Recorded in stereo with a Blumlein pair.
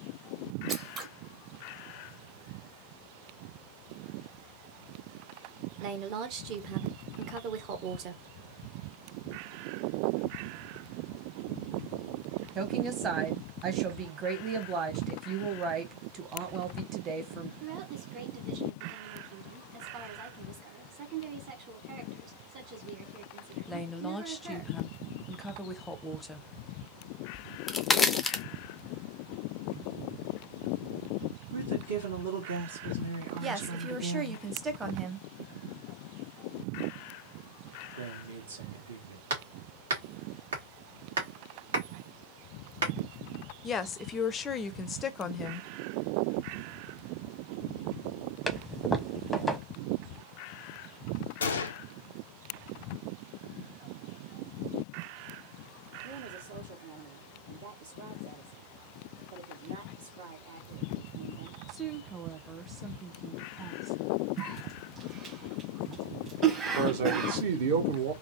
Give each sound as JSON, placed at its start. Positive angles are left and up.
{"t": 0.7, "sound": "scissors", "azimuth_deg": -25, "distance_m": 1.0}
{"t": 5.8, "sound": "a woman speaking", "azimuth_deg": -40, "distance_m": 1.1}
{"t": 12.6, "sound": "a woman speaking", "azimuth_deg": -30, "distance_m": 1.3}
{"t": 17.6, "sound": "a woman speaking", "azimuth_deg": -35, "distance_m": 1.8}
{"t": 23.7, "sound": "a woman speaking", "azimuth_deg": 10, "distance_m": 0.8}
{"t": 27.3, "sound": "a crack", "azimuth_deg": 15, "distance_m": 0.6}
{"t": 31.5, "sound": "a woman speaking", "azimuth_deg": -65, "distance_m": 1.6}
{"t": 33.4, "sound": "a woman speaking", "azimuth_deg": -20, "distance_m": 1.0}
{"t": 38.0, "sound": "a man speaking", "azimuth_deg": -70, "distance_m": 1.5}
{"t": 39.3, "sound": "hammering", "azimuth_deg": -70, "distance_m": 1.6}
{"t": 43.6, "sound": "a woman speaking", "azimuth_deg": 25, "distance_m": 0.6}
{"t": 48.5, "sound": "a toilet flushing", "azimuth_deg": 10, "distance_m": 0.8}
{"t": 51.4, "sound": "a gunshot", "azimuth_deg": 65, "distance_m": 0.6}
{"t": 56.0, "sound": "a woman speaking", "azimuth_deg": -65, "distance_m": 1.6}
{"t": 61.7, "sound": "a woman speaking", "azimuth_deg": -15, "distance_m": 1.1}
{"t": 64.4, "sound": "a cough", "azimuth_deg": -25, "distance_m": 1.2}
{"t": 66.8, "sound": "a man speaking", "azimuth_deg": -50, "distance_m": 1.3}